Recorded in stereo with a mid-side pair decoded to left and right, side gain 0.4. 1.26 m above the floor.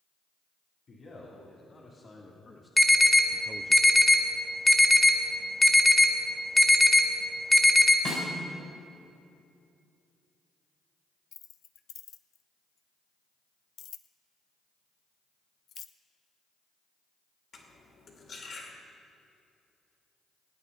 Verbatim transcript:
To yell is not a sign of earnestness or intelligence.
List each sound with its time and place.
0.9 s a man speaking: 50° left, 3.5 m; by 3.8 s 20° right, 0.6 m
2.8 s an alarm: straight ahead, 1.7 m
8.1 s a snare drum: 60° left, 4.5 m
11.3 s keys jangling: 65° left, 0.6 m
17.5 s cutlery clinking: 55° left, 2.5 m